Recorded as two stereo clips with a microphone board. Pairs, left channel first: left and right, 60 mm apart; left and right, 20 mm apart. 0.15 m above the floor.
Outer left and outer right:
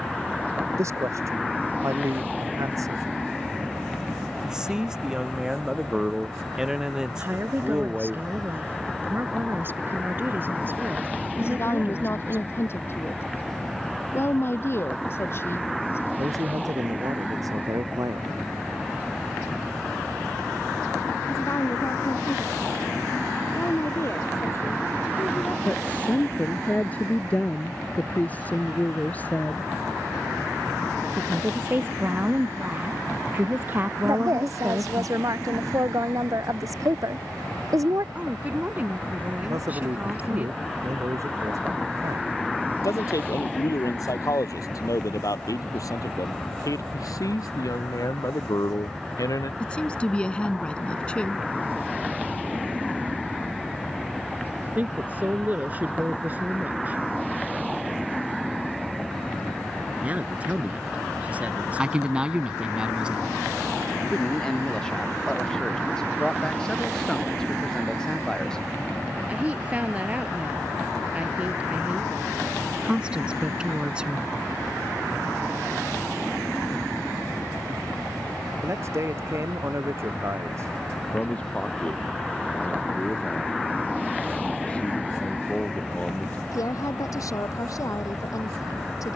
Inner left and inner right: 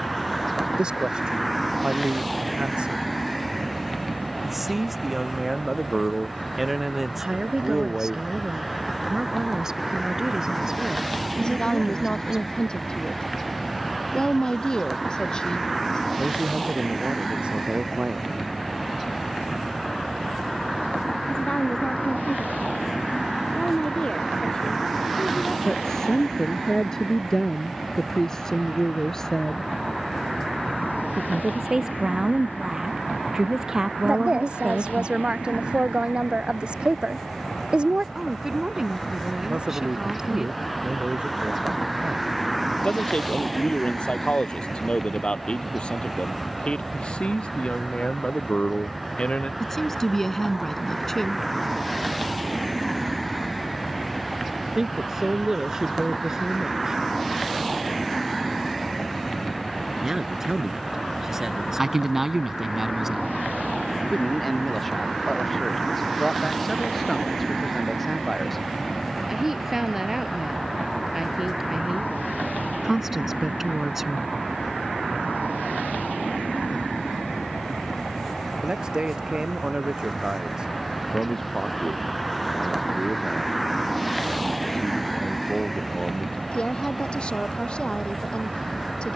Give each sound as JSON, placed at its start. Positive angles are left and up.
{"t": 0.8, "sound": "a man speaking", "side_deg": -55}
{"t": 4.4, "sound": "a man speaking", "side_deg": -10}
{"t": 7.2, "sound": "a woman speaking", "side_deg": -40}
{"t": 11.4, "sound": "a woman speaking", "side_deg": 40}
{"t": 16.2, "sound": "a man speaking", "side_deg": -80}
{"t": 21.3, "sound": "a woman speaking", "side_deg": 45}
{"t": 25.6, "sound": "a woman speaking", "side_deg": 25}
{"t": 31.2, "sound": "a woman speaking", "side_deg": -35}
{"t": 34.0, "sound": "a woman speaking", "side_deg": -70}
{"t": 38.1, "sound": "a woman speaking", "side_deg": -30}
{"t": 39.5, "sound": "a man speaking", "side_deg": -65}
{"t": 42.8, "sound": "a man speaking", "side_deg": 75}
{"t": 46.9, "sound": "a man speaking", "side_deg": 75}
{"t": 49.6, "sound": "a woman speaking", "side_deg": 20}
{"t": 54.6, "sound": "a woman speaking", "side_deg": -30}
{"t": 60.0, "sound": "a man speaking", "side_deg": -25}
{"t": 61.8, "sound": "a man speaking", "side_deg": -20}
{"t": 64.1, "sound": "a man speaking", "side_deg": 10}
{"t": 69.3, "sound": "a woman speaking", "side_deg": -25}
{"t": 72.8, "sound": "a woman speaking", "side_deg": -15}
{"t": 78.6, "sound": "a man speaking", "side_deg": -50}
{"t": 81.1, "sound": "a man speaking", "side_deg": 20}
{"t": 86.5, "sound": "a woman speaking", "side_deg": 70}